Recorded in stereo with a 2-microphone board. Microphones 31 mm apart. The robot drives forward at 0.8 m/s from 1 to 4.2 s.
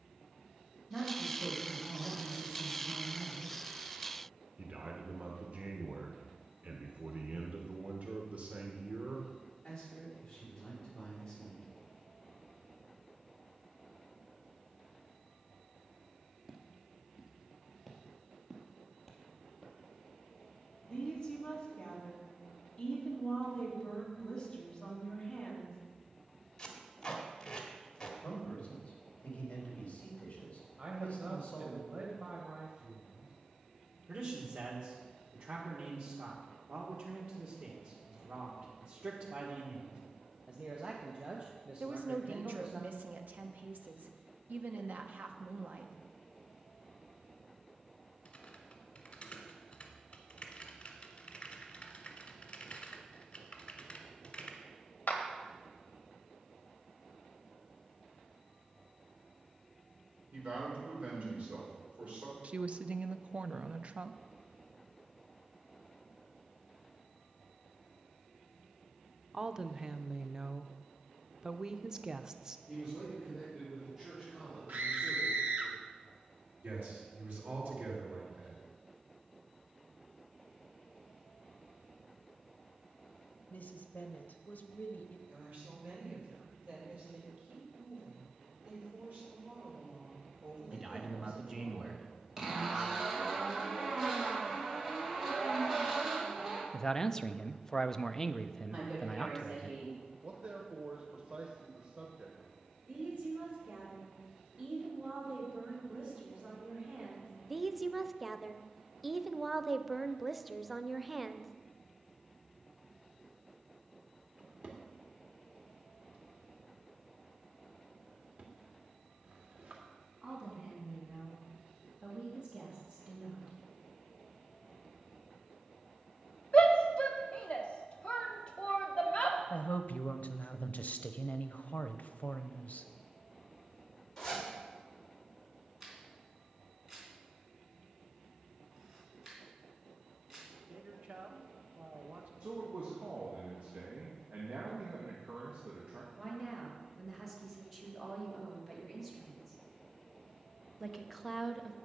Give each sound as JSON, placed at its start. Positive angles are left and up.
{"t": 0.9, "sound": "a woman speaking", "side_deg": -15, "distance_m": 3.0}
{"t": 4.6, "sound": "a man speaking", "side_deg": -55, "distance_m": 1.2}
{"t": 9.6, "sound": "a man speaking", "side_deg": 25, "distance_m": 5.5}
{"t": 16.5, "sound": "footsteps", "side_deg": -15, "distance_m": 1.7}
{"t": 20.9, "sound": "a woman speaking", "side_deg": 25, "distance_m": 2.5}
{"t": 26.6, "sound": "tape being pulled", "side_deg": 25, "distance_m": 1.7}
{"t": 28.2, "sound": "a man speaking", "side_deg": 45, "distance_m": 3.0}
{"t": 30.8, "sound": "a man speaking", "side_deg": -50, "distance_m": 1.8}
{"t": 34.1, "sound": "a man speaking", "side_deg": -65, "distance_m": 1.6}
{"t": 40.5, "sound": "a man speaking", "side_deg": -40, "distance_m": 1.0}
{"t": 41.8, "sound": "a woman speaking", "side_deg": -70, "distance_m": 1.1}
{"t": 48.2, "sound": "typing on a keyboard", "side_deg": 35, "distance_m": 1.5}
{"t": 55.1, "sound": "a clap", "side_deg": 65, "distance_m": 1.5}
{"t": 60.3, "sound": "a man speaking", "side_deg": -50, "distance_m": 4.5}
{"t": 62.4, "sound": "a woman speaking", "side_deg": -45, "distance_m": 0.5}
{"t": 69.3, "sound": "a woman speaking", "side_deg": -25, "distance_m": 0.6}
{"t": 72.7, "sound": "a man speaking", "side_deg": -20, "distance_m": 3.5}
{"t": 74.7, "sound": "a scream", "side_deg": -80, "distance_m": 1.7}
{"t": 76.6, "sound": "a man speaking", "side_deg": -80, "distance_m": 4.0}
{"t": 83.5, "sound": "a woman speaking", "side_deg": 70, "distance_m": 1.1}
{"t": 85.3, "sound": "a woman speaking", "side_deg": -60, "distance_m": 4.5}
{"t": 90.7, "sound": "a man speaking", "side_deg": -20, "distance_m": 1.6}
{"t": 92.4, "sound": "a zipper", "side_deg": -15, "distance_m": 2.5}
{"t": 96.7, "sound": "a man speaking", "side_deg": 15, "distance_m": 0.5}
{"t": 98.7, "sound": "a woman speaking", "side_deg": -45, "distance_m": 5.5}
{"t": 100.2, "sound": "a man speaking", "side_deg": -50, "distance_m": 1.3}
{"t": 102.8, "sound": "a woman speaking", "side_deg": -50, "distance_m": 5.0}
{"t": 107.5, "sound": "a woman speaking", "side_deg": -5, "distance_m": 0.6}
{"t": 114.4, "sound": "a drawer", "side_deg": -60, "distance_m": 1.9}
{"t": 120.2, "sound": "a woman speaking", "side_deg": -35, "distance_m": 2.5}
{"t": 126.5, "sound": "a shout", "side_deg": 35, "distance_m": 1.5}
{"t": 129.5, "sound": "a woman speaking", "side_deg": 55, "distance_m": 0.6}
{"t": 134.2, "sound": "a zipper", "side_deg": 15, "distance_m": 5.0}
{"t": 135.8, "sound": "a camera shutter", "side_deg": -15, "distance_m": 3.5}
{"t": 140.7, "sound": "a man speaking", "side_deg": -65, "distance_m": 1.3}
{"t": 142.4, "sound": "a man speaking", "side_deg": -65, "distance_m": 2.0}
{"t": 146.2, "sound": "a woman speaking", "side_deg": -5, "distance_m": 2.5}
{"t": 150.8, "sound": "a woman speaking", "side_deg": -5, "distance_m": 1.1}